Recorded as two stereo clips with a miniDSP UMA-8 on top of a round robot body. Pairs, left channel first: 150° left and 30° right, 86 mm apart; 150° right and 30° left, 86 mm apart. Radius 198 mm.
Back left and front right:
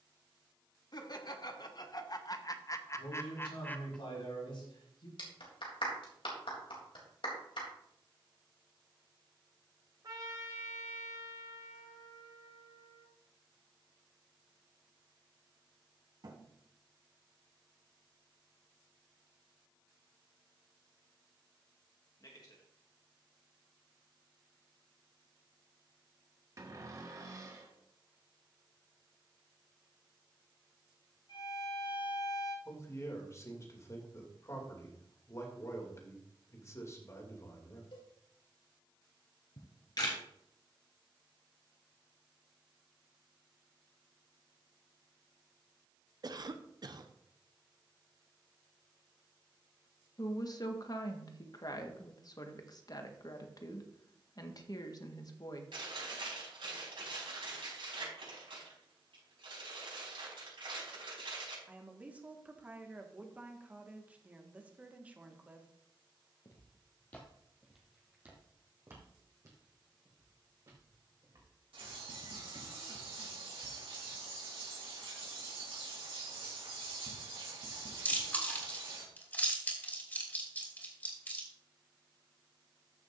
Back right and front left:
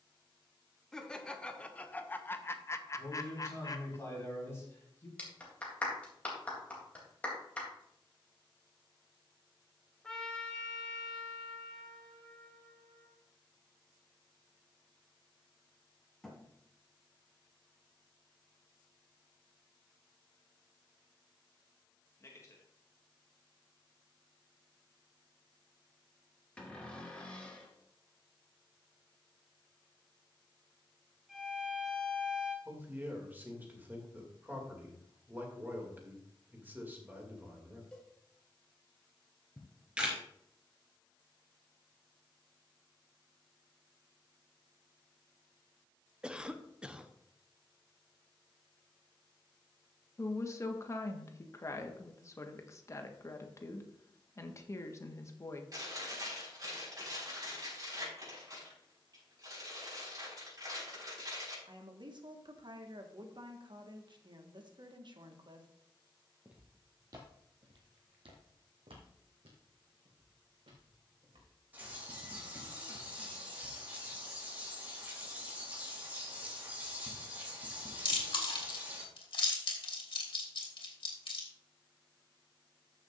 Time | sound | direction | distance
0.9 | laughter | 125° left | 1.8 m
3.0 | a man speaking | 150° left | 5 m
5.2 | a clap | 135° left | 3.5 m
10.0 | a trumpet | 70° right | 2.5 m
16.2 | a thud | 65° right | 2.5 m
22.2 | a man speaking | 165° left | 1.7 m
26.6 | a cupboard door | 75° right | 2.5 m
31.3 | a violin | 120° left | 1.5 m
32.6 | a man speaking | 95° left | 2.5 m
37.9 | a cowbell | 135° left | 3 m
39.6 | a camera shutter | 105° left | 2 m
46.2 | a cough | 50° right | 1.2 m
50.2 | a woman speaking | 165° left | 1.6 m
55.7 | chewing | 20° right | 5.5 m
61.7 | a woman speaking | 40° left | 1.8 m
66.5 | footsteps | 105° left | 1.4 m
71.7 | a bird | 40° right | 3.5 m
78.0 | chewing | 140° right | 3 m